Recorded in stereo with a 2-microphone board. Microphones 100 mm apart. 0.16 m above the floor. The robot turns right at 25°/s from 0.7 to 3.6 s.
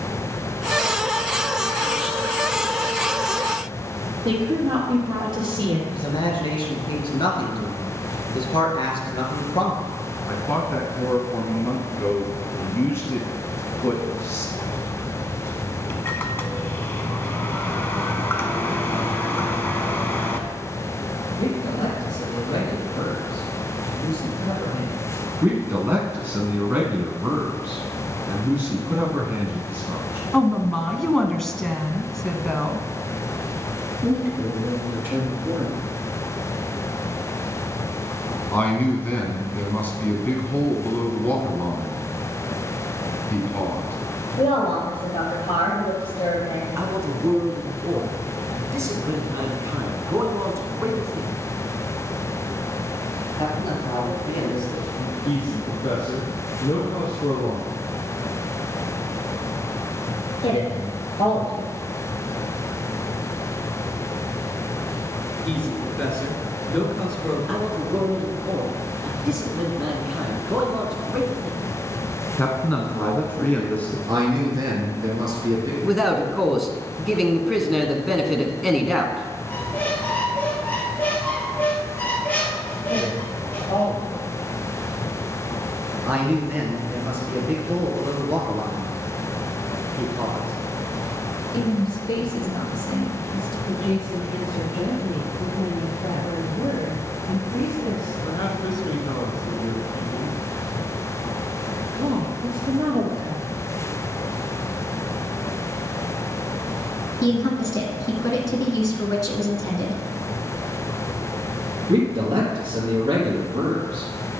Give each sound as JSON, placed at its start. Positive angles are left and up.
{"t": 4.2, "sound": "a woman speaking", "side_deg": -55, "distance_m": 2.5}
{"t": 5.9, "sound": "a man speaking", "side_deg": 55, "distance_m": 2.5}
{"t": 10.3, "sound": "a man speaking", "side_deg": 25, "distance_m": 1.4}
{"t": 14.6, "sound": "a microwave", "side_deg": 25, "distance_m": 0.9}
{"t": 21.4, "sound": "a man speaking", "side_deg": 60, "distance_m": 3.5}
{"t": 25.4, "sound": "a man speaking", "side_deg": -20, "distance_m": 1.2}
{"t": 30.3, "sound": "a woman speaking", "side_deg": 5, "distance_m": 1.0}
{"t": 34.0, "sound": "a man speaking", "side_deg": -20, "distance_m": 2.5}
{"t": 38.5, "sound": "a man speaking", "side_deg": 20, "distance_m": 1.4}
{"t": 44.4, "sound": "a woman speaking", "side_deg": 60, "distance_m": 4.5}
{"t": 46.8, "sound": "a man speaking", "side_deg": -30, "distance_m": 1.7}
{"t": 53.4, "sound": "a man speaking", "side_deg": 50, "distance_m": 4.0}
{"t": 55.2, "sound": "a man speaking", "side_deg": 55, "distance_m": 2.0}
{"t": 60.4, "sound": "a woman speaking", "side_deg": 60, "distance_m": 2.0}
{"t": 65.5, "sound": "a man speaking", "side_deg": 10, "distance_m": 2.5}
{"t": 67.5, "sound": "a man speaking", "side_deg": -10, "distance_m": 1.9}
{"t": 72.4, "sound": "a man speaking", "side_deg": 15, "distance_m": 1.3}
{"t": 74.1, "sound": "a man speaking", "side_deg": -40, "distance_m": 2.5}
{"t": 75.8, "sound": "a man speaking", "side_deg": 0, "distance_m": 1.2}
{"t": 79.5, "sound": "a squeak", "side_deg": 15, "distance_m": 1.4}
{"t": 82.9, "sound": "a woman speaking", "side_deg": 55, "distance_m": 4.5}
{"t": 86.0, "sound": "a man speaking", "side_deg": -20, "distance_m": 1.9}
{"t": 91.5, "sound": "a woman speaking", "side_deg": 50, "distance_m": 2.5}
{"t": 93.7, "sound": "a woman speaking", "side_deg": 55, "distance_m": 4.0}
{"t": 98.2, "sound": "a man speaking", "side_deg": 45, "distance_m": 1.7}
{"t": 102.0, "sound": "a woman speaking", "side_deg": -55, "distance_m": 2.5}
{"t": 107.2, "sound": "a woman speaking", "side_deg": 35, "distance_m": 1.8}
{"t": 111.9, "sound": "a man speaking", "side_deg": -50, "distance_m": 2.5}